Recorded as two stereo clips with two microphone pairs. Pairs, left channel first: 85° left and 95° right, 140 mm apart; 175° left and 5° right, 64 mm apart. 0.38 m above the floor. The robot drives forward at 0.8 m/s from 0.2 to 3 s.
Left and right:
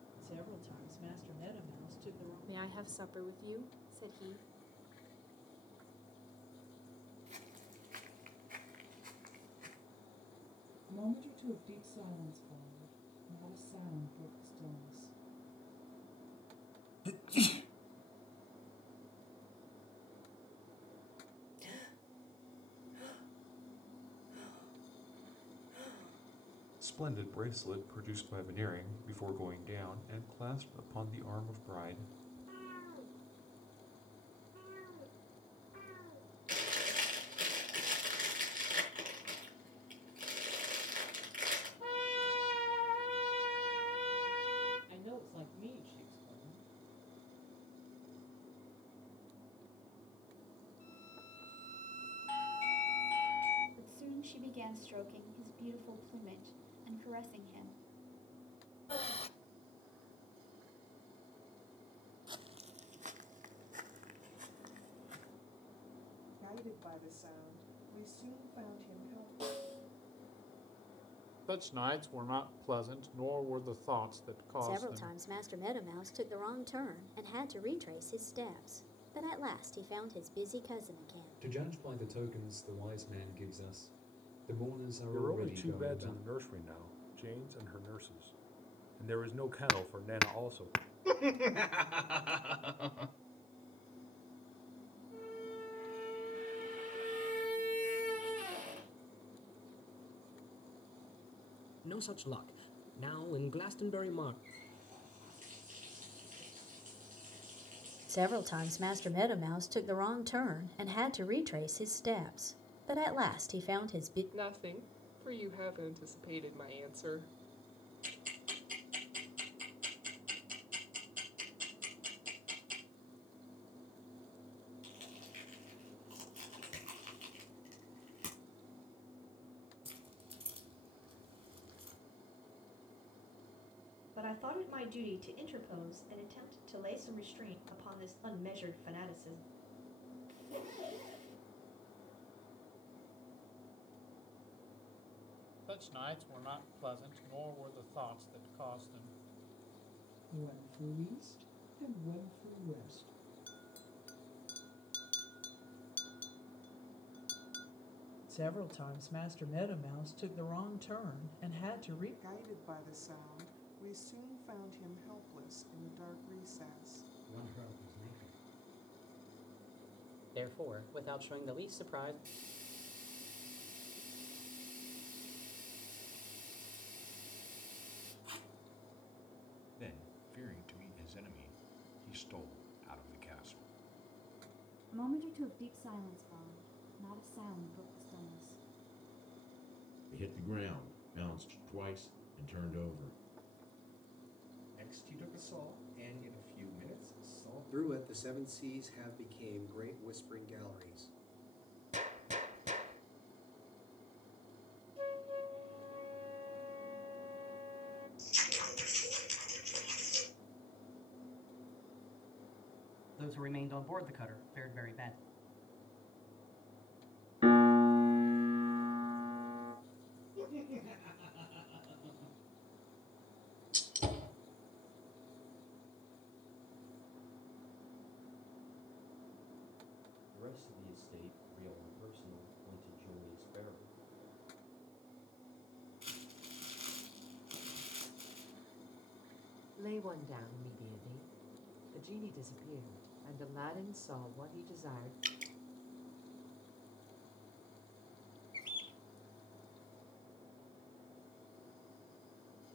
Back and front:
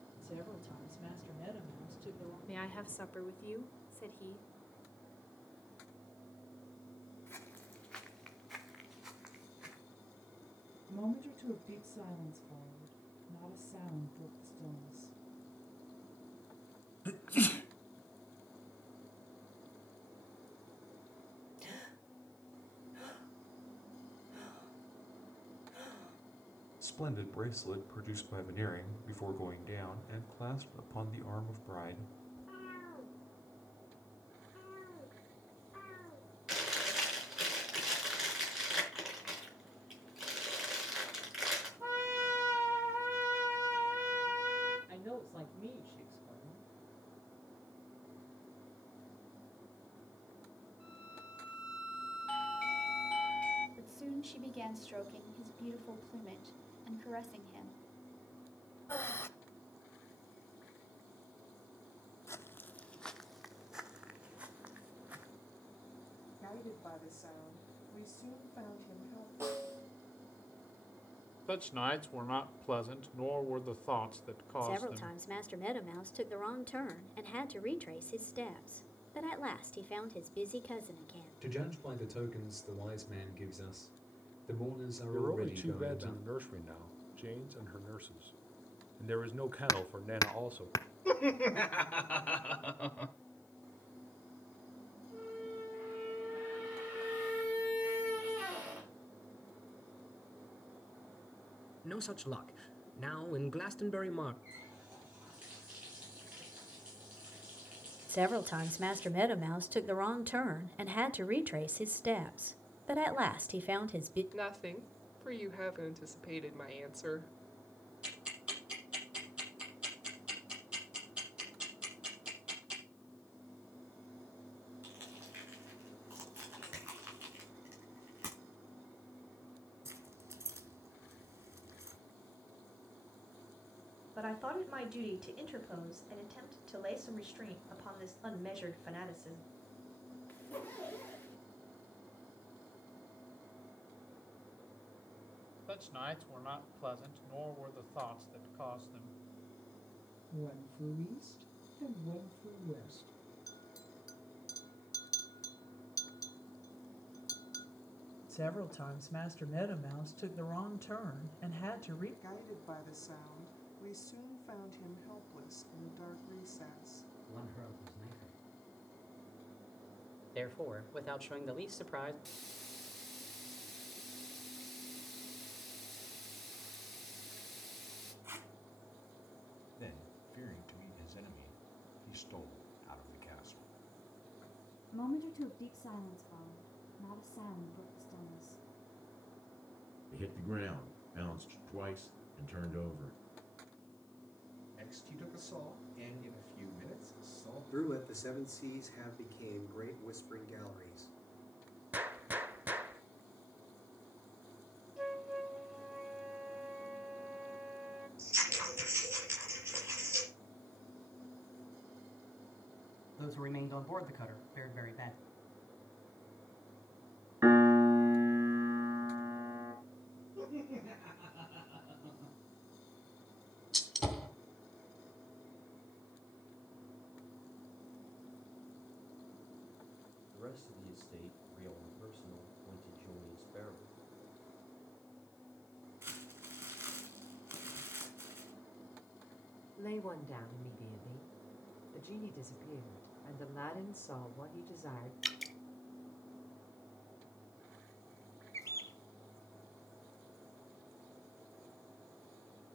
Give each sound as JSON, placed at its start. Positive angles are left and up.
{"t": 0.2, "sound": "a woman speaking", "azimuth_deg": -55, "distance_m": 9.0}
{"t": 2.5, "sound": "a woman speaking", "azimuth_deg": -110, "distance_m": 1.1}
{"t": 7.3, "sound": "footsteps", "azimuth_deg": -130, "distance_m": 1.8}
{"t": 10.9, "sound": "a woman speaking", "azimuth_deg": -55, "distance_m": 6.0}
{"t": 17.1, "sound": "a sneeze", "azimuth_deg": 125, "distance_m": 1.8}
{"t": 21.6, "sound": "a gasp", "azimuth_deg": -75, "distance_m": 8.5}
{"t": 26.8, "sound": "a man speaking", "azimuth_deg": -160, "distance_m": 2.0}
{"t": 32.4, "sound": "a cat meowing", "azimuth_deg": -95, "distance_m": 5.5}
{"t": 36.5, "sound": "chewing", "azimuth_deg": -85, "distance_m": 5.0}
{"t": 41.8, "sound": "a trumpet", "azimuth_deg": -55, "distance_m": 8.5}
{"t": 44.9, "sound": "a man speaking", "azimuth_deg": -55, "distance_m": 8.0}
{"t": 50.8, "sound": "a violin", "azimuth_deg": -65, "distance_m": 9.0}
{"t": 52.3, "sound": "a doorbell", "azimuth_deg": 140, "distance_m": 1.4}
{"t": 53.8, "sound": "a woman speaking", "azimuth_deg": -85, "distance_m": 2.0}
{"t": 58.9, "sound": "breathing", "azimuth_deg": 125, "distance_m": 0.7}
{"t": 62.3, "sound": "footsteps", "azimuth_deg": -145, "distance_m": 0.6}
{"t": 66.4, "sound": "a woman speaking", "azimuth_deg": -130, "distance_m": 2.5}
{"t": 69.4, "sound": "a snare drum", "azimuth_deg": -50, "distance_m": 6.5}
{"t": 71.5, "sound": "a man speaking", "azimuth_deg": -125, "distance_m": 0.9}
{"t": 74.6, "sound": "a woman speaking", "azimuth_deg": -130, "distance_m": 1.0}
{"t": 81.4, "sound": "a man speaking", "azimuth_deg": -90, "distance_m": 6.5}
{"t": 85.1, "sound": "a man speaking", "azimuth_deg": -35, "distance_m": 0.9}
{"t": 89.7, "sound": "hammering", "azimuth_deg": 170, "distance_m": 0.7}
{"t": 91.0, "sound": "laughter", "azimuth_deg": -165, "distance_m": 1.5}
{"t": 95.1, "sound": "a squeak", "azimuth_deg": -75, "distance_m": 5.0}
{"t": 101.8, "sound": "a man speaking", "azimuth_deg": 100, "distance_m": 1.0}
{"t": 104.4, "sound": "a running tap", "azimuth_deg": -70, "distance_m": 7.5}
{"t": 108.1, "sound": "a woman speaking", "azimuth_deg": -45, "distance_m": 1.0}
{"t": 114.3, "sound": "a woman speaking", "azimuth_deg": -85, "distance_m": 1.5}
{"t": 118.0, "sound": "ticking", "azimuth_deg": -75, "distance_m": 5.5}
{"t": 124.8, "sound": "crushing", "azimuth_deg": -60, "distance_m": 7.5}
{"t": 129.8, "sound": "keys jangling", "azimuth_deg": -50, "distance_m": 2.5}
{"t": 134.2, "sound": "a woman speaking", "azimuth_deg": -80, "distance_m": 1.9}
{"t": 140.3, "sound": "a zipper", "azimuth_deg": -120, "distance_m": 3.5}
{"t": 145.7, "sound": "a man speaking", "azimuth_deg": -70, "distance_m": 1.8}
{"t": 150.3, "sound": "a woman speaking", "azimuth_deg": -65, "distance_m": 8.5}
{"t": 153.5, "sound": "a clink", "azimuth_deg": 165, "distance_m": 0.9}
{"t": 158.3, "sound": "a woman speaking", "azimuth_deg": 150, "distance_m": 1.5}
{"t": 162.2, "sound": "a woman speaking", "azimuth_deg": -160, "distance_m": 2.5}
{"t": 167.3, "sound": "a man speaking", "azimuth_deg": -80, "distance_m": 5.0}
{"t": 170.3, "sound": "a man speaking", "azimuth_deg": -100, "distance_m": 1.7}
{"t": 172.2, "sound": "frying", "azimuth_deg": -95, "distance_m": 3.0}
{"t": 178.2, "sound": "tape being pulled", "azimuth_deg": -50, "distance_m": 1.7}
{"t": 179.8, "sound": "a man speaking", "azimuth_deg": 175, "distance_m": 2.5}
{"t": 184.9, "sound": "a woman speaking", "azimuth_deg": -165, "distance_m": 3.0}
{"t": 190.1, "sound": "a man speaking", "azimuth_deg": -60, "distance_m": 6.5}
{"t": 194.8, "sound": "a man speaking", "azimuth_deg": -80, "distance_m": 6.5}
{"t": 197.7, "sound": "a man speaking", "azimuth_deg": -145, "distance_m": 4.0}
{"t": 201.9, "sound": "a gunshot", "azimuth_deg": -65, "distance_m": 0.9}
{"t": 205.0, "sound": "a flute", "azimuth_deg": -75, "distance_m": 1.1}
{"t": 208.2, "sound": "scissors", "azimuth_deg": -50, "distance_m": 6.0}
{"t": 213.2, "sound": "a man speaking", "azimuth_deg": 170, "distance_m": 3.0}
{"t": 217.4, "sound": "a piano", "azimuth_deg": -50, "distance_m": 3.0}
{"t": 220.3, "sound": "laughter", "azimuth_deg": -50, "distance_m": 5.5}
{"t": 223.7, "sound": "a gunshot", "azimuth_deg": -95, "distance_m": 3.0}
{"t": 230.3, "sound": "a man speaking", "azimuth_deg": -95, "distance_m": 2.5}
{"t": 236.0, "sound": "crumpling", "azimuth_deg": -55, "distance_m": 3.0}
{"t": 239.8, "sound": "a woman speaking", "azimuth_deg": -155, "distance_m": 1.5}
{"t": 245.2, "sound": "dripping", "azimuth_deg": -90, "distance_m": 0.9}
{"t": 248.5, "sound": "a bird", "azimuth_deg": 145, "distance_m": 1.7}